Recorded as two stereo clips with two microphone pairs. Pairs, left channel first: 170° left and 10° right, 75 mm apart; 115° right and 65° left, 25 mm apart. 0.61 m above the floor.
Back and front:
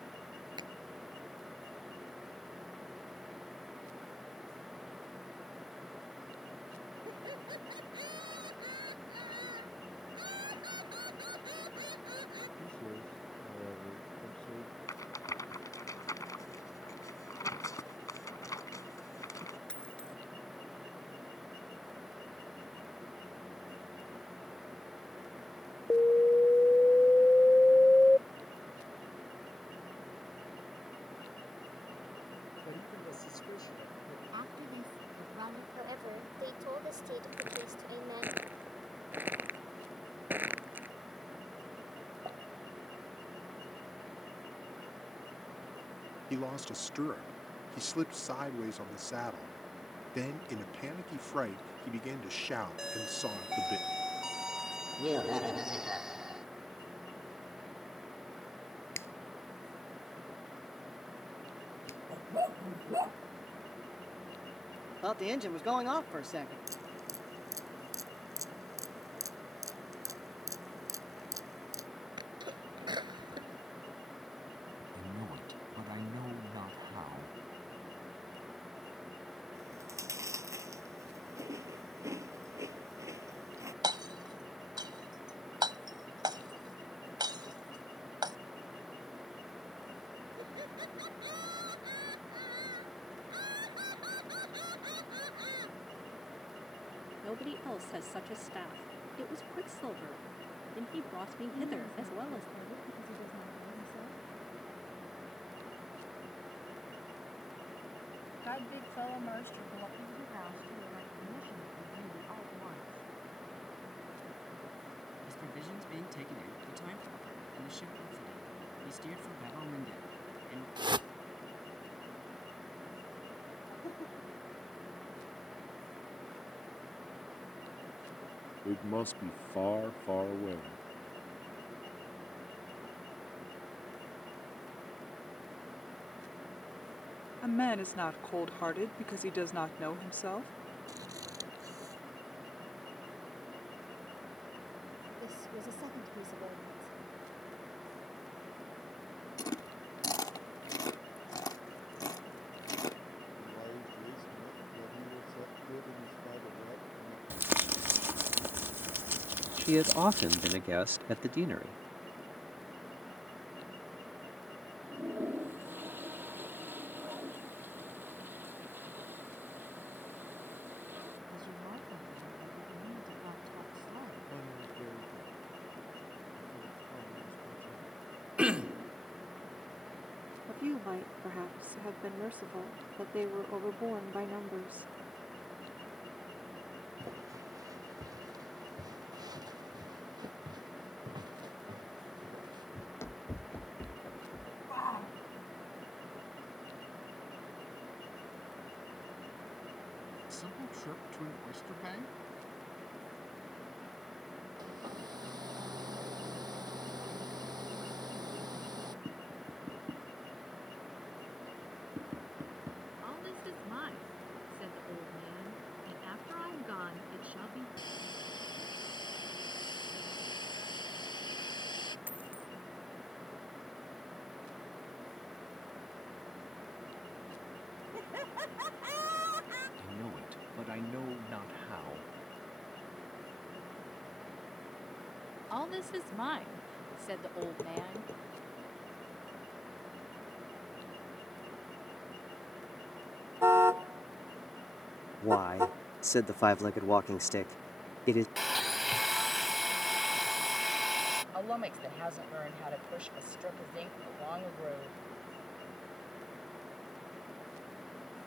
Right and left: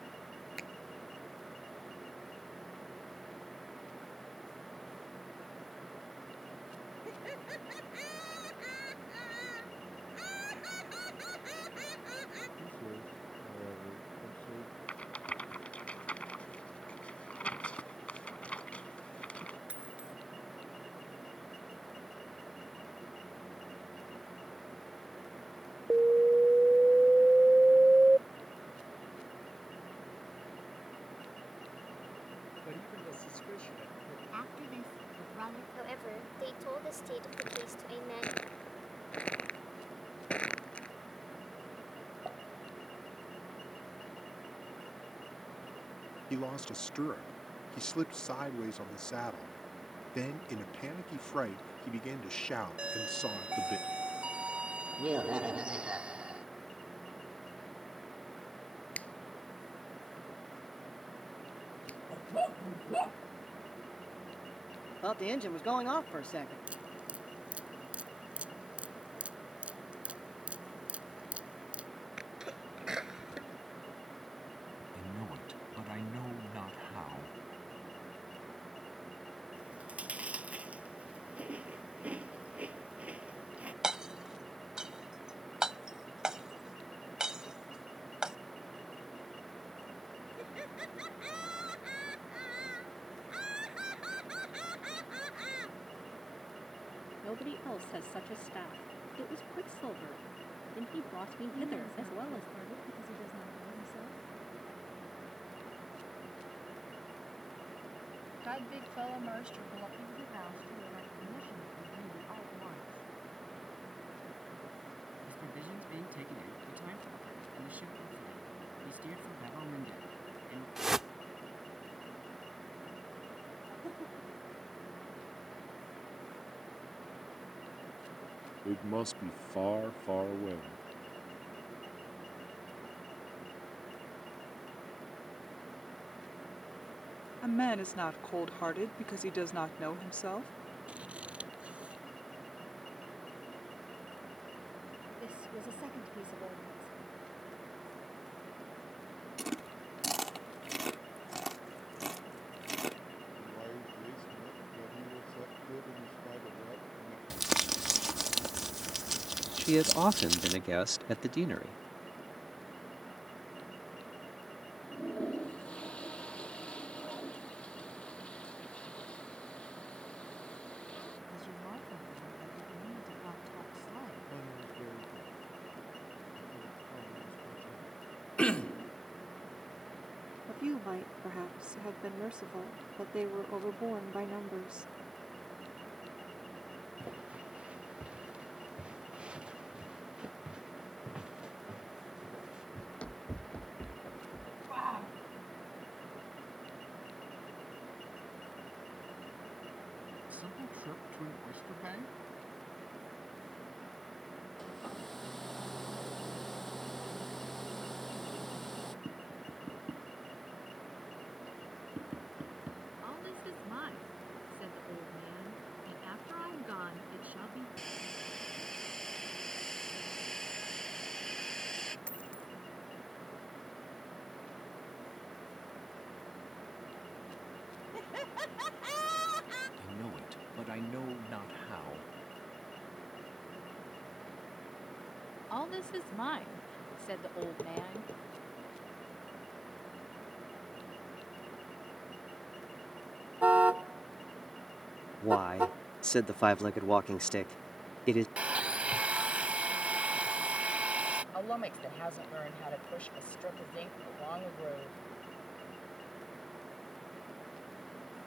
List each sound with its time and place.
0.6 s a finger snap: 30° right
7.0 s laughter: 15° right
12.6 s a man speaking: 115° right
14.9 s a rattle: 150° right
19.7 s a dropped coin: 95° left
25.9 s an alarm: 110° left
32.6 s a man speaking: 160° right
34.3 s a woman speaking: 5° left
35.8 s a woman speaking: 25° right
37.3 s a crack: 75° right
42.2 s dishes clattering: 10° right
46.3 s a man speaking: 90° right
52.8 s a doorbell: 70° left
59.0 s a finger snap: 135° right
62.1 s a dog barking: 55° right
65.0 s a man speaking: 90° right
66.7 s dripping: 30° left
72.2 s a sneeze: 5° right
74.9 s a man speaking: 10° left
79.5 s chewing: 35° left
83.8 s hammering: straight ahead
90.4 s laughter: 5° left
97.2 s a woman speaking: 95° right
101.5 s a woman speaking: 155° left
108.4 s a woman speaking: 110° left
110.0 s a woman speaking: 60° left
115.3 s a man speaking: 75° left
120.8 s a whoosh: 10° right
123.7 s laughter: 130° left
128.7 s a man speaking: 170° right
137.4 s a woman speaking: 125° right
140.9 s scissors: 30° left
145.2 s a woman speaking: 20° left
149.4 s chewing: 155° left
153.4 s a man speaking: 170° right
157.3 s crumpling: 5° left
159.6 s a man speaking: straight ahead
164.8 s a toilet flushing: 75° right
171.3 s a woman speaking: 20° right
174.3 s a man speaking: 125° right
178.4 s throat clearing: 80° right
180.5 s a woman speaking: 50° left
187.0 s footsteps: 35° left; by 192.7 s 5° left
192.8 s running footsteps: 150° right; by 194.6 s 115° right
194.7 s a shout: 120° left
200.3 s a man speaking: 80° left
204.6 s a hair dryer: 35° right
209.1 s tapping: 45° left
213.0 s a woman speaking: 60° left
217.8 s sawing: 175° left
222.1 s a dropped coin: 80° right
227.9 s laughter: 45° right
229.8 s a man speaking: 30° left
235.5 s a woman speaking: 90° right
237.3 s tapping: 130° right
243.4 s a car horn: 45° left
245.2 s a man speaking: 160° right
248.4 s a blender: 75° left
251.3 s a woman speaking: 85° right